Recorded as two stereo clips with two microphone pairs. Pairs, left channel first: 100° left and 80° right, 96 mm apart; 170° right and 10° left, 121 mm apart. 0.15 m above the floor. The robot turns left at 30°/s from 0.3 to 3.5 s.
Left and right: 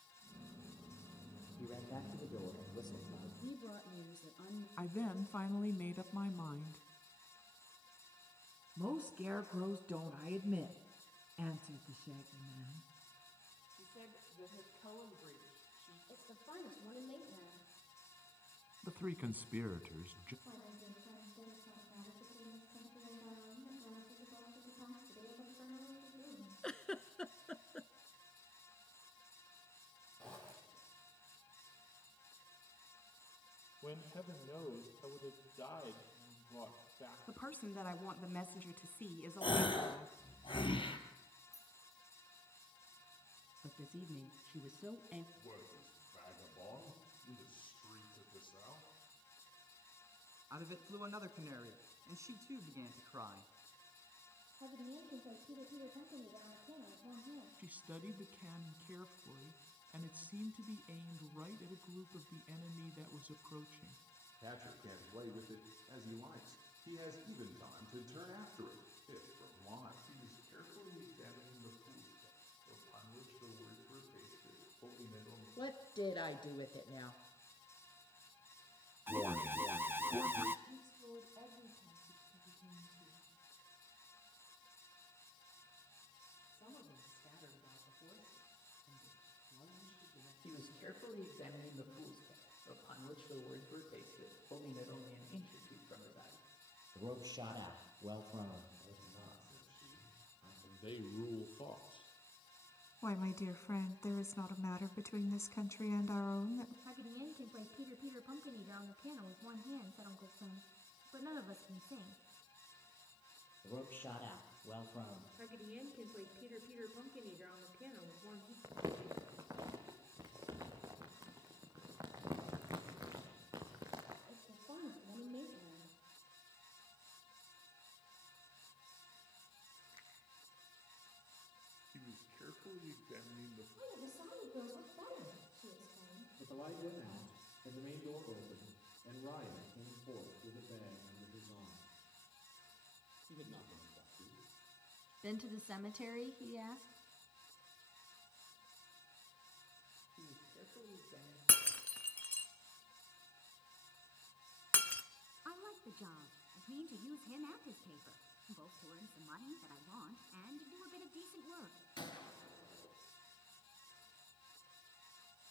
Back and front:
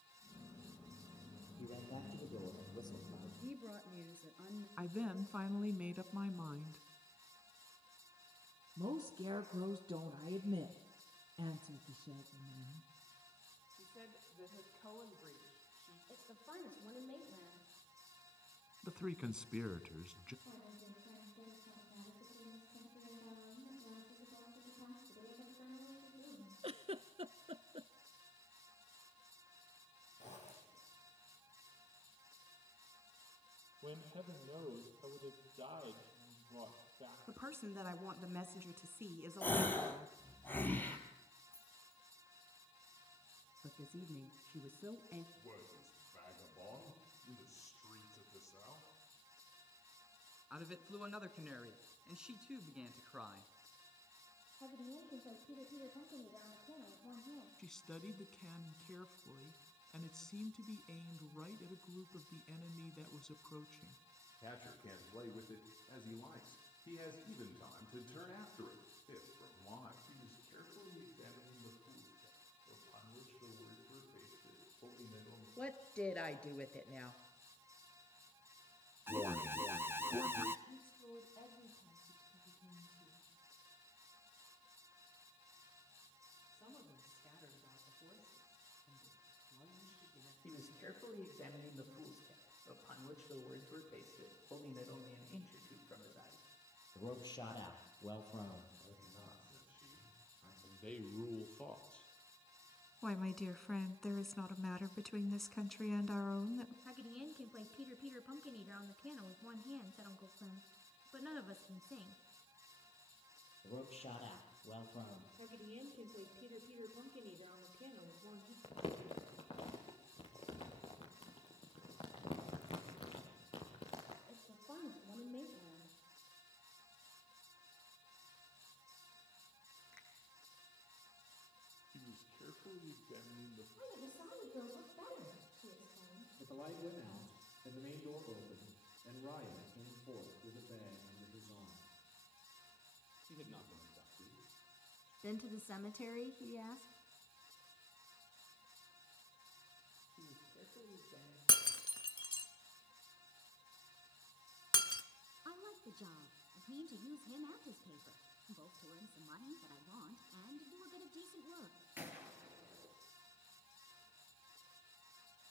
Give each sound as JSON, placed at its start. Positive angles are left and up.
{"t": 1.6, "sound": "a man speaking", "azimuth_deg": 175, "distance_m": 6.0}
{"t": 3.4, "sound": "a woman speaking", "azimuth_deg": 85, "distance_m": 2.5}
{"t": 4.8, "sound": "a woman speaking", "azimuth_deg": 70, "distance_m": 1.1}
{"t": 8.8, "sound": "a woman speaking", "azimuth_deg": -10, "distance_m": 1.4}
{"t": 13.7, "sound": "a woman speaking", "azimuth_deg": 105, "distance_m": 6.0}
{"t": 16.1, "sound": "a woman speaking", "azimuth_deg": 110, "distance_m": 6.0}
{"t": 18.8, "sound": "a man speaking", "azimuth_deg": -60, "distance_m": 1.1}
{"t": 20.4, "sound": "a woman speaking", "azimuth_deg": 180, "distance_m": 8.0}
{"t": 26.6, "sound": "a giggle", "azimuth_deg": 20, "distance_m": 0.6}
{"t": 30.2, "sound": "a zipper", "azimuth_deg": 180, "distance_m": 6.0}
{"t": 33.8, "sound": "a man speaking", "azimuth_deg": 50, "distance_m": 5.0}
{"t": 37.3, "sound": "a woman speaking", "azimuth_deg": 50, "distance_m": 1.5}
{"t": 39.4, "sound": "a gasp", "azimuth_deg": 115, "distance_m": 2.0}
{"t": 41.5, "sound": "keys jangling", "azimuth_deg": 155, "distance_m": 6.5}
{"t": 43.6, "sound": "a woman speaking", "azimuth_deg": -20, "distance_m": 1.2}
{"t": 45.4, "sound": "a man speaking", "azimuth_deg": 125, "distance_m": 8.0}
{"t": 50.5, "sound": "a man speaking", "azimuth_deg": -70, "distance_m": 1.5}
{"t": 54.6, "sound": "a woman speaking", "azimuth_deg": -105, "distance_m": 4.0}
{"t": 57.6, "sound": "a woman speaking", "azimuth_deg": -95, "distance_m": 1.2}
{"t": 64.4, "sound": "a man speaking", "azimuth_deg": -125, "distance_m": 6.5}
{"t": 70.1, "sound": "a man speaking", "azimuth_deg": 155, "distance_m": 8.5}
{"t": 75.6, "sound": "a woman speaking", "azimuth_deg": 110, "distance_m": 2.0}
{"t": 79.1, "sound": "an alarm", "azimuth_deg": -40, "distance_m": 0.9}
{"t": 80.7, "sound": "a woman speaking", "azimuth_deg": -130, "distance_m": 5.0}
{"t": 86.5, "sound": "a woman speaking", "azimuth_deg": 120, "distance_m": 8.0}
{"t": 90.4, "sound": "a man speaking", "azimuth_deg": 125, "distance_m": 7.0}
{"t": 97.0, "sound": "a man speaking", "azimuth_deg": -120, "distance_m": 4.5}
{"t": 98.8, "sound": "a man speaking", "azimuth_deg": -125, "distance_m": 8.5}
{"t": 100.6, "sound": "a man speaking", "azimuth_deg": 110, "distance_m": 3.5}
{"t": 103.0, "sound": "a woman speaking", "azimuth_deg": 100, "distance_m": 1.2}
{"t": 106.8, "sound": "a woman speaking", "azimuth_deg": -75, "distance_m": 1.7}
{"t": 113.6, "sound": "a man speaking", "azimuth_deg": 170, "distance_m": 4.5}
{"t": 115.4, "sound": "a woman speaking", "azimuth_deg": 0, "distance_m": 3.0}
{"t": 118.6, "sound": "crumpling", "azimuth_deg": -135, "distance_m": 3.5}
{"t": 124.3, "sound": "a woman speaking", "azimuth_deg": -90, "distance_m": 4.5}
{"t": 129.9, "sound": "a finger snap", "azimuth_deg": 105, "distance_m": 5.0}
{"t": 131.9, "sound": "a man speaking", "azimuth_deg": -145, "distance_m": 3.0}
{"t": 133.8, "sound": "a woman speaking", "azimuth_deg": -125, "distance_m": 8.5}
{"t": 136.4, "sound": "a man speaking", "azimuth_deg": 125, "distance_m": 9.5}
{"t": 143.3, "sound": "a man speaking", "azimuth_deg": -90, "distance_m": 4.0}
{"t": 145.2, "sound": "a woman speaking", "azimuth_deg": -130, "distance_m": 1.0}
{"t": 150.2, "sound": "a man speaking", "azimuth_deg": -165, "distance_m": 4.0}
{"t": 151.5, "sound": "breaking glass", "azimuth_deg": 160, "distance_m": 1.0}
{"t": 155.4, "sound": "a woman speaking", "azimuth_deg": -15, "distance_m": 1.6}
{"t": 162.0, "sound": "a gunshot", "azimuth_deg": 80, "distance_m": 3.5}